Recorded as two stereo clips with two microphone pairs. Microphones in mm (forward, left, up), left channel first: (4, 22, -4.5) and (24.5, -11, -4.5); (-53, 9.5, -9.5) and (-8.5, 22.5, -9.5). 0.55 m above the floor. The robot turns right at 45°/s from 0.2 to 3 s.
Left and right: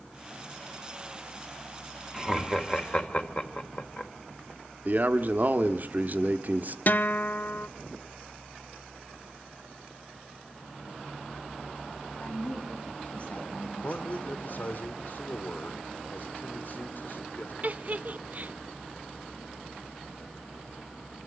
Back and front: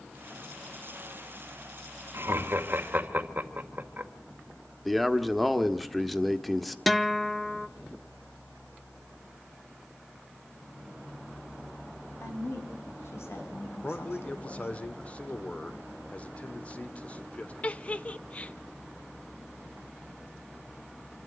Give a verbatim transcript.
The average in all industries in eighteen Bluntly emphasizing a single word has a tendency to suggest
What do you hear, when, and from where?
2.1 s laughter: 30° left, 1.9 m; by 4.1 s 70° left, 1.9 m
4.8 s a man speaking: 75° right, 1.1 m
6.9 s a guitar: 110° left, 0.6 m
12.2 s a woman speaking: 175° left, 5 m
13.8 s a man speaking: 145° left, 1.9 m
17.6 s a giggle: 105° right, 0.5 m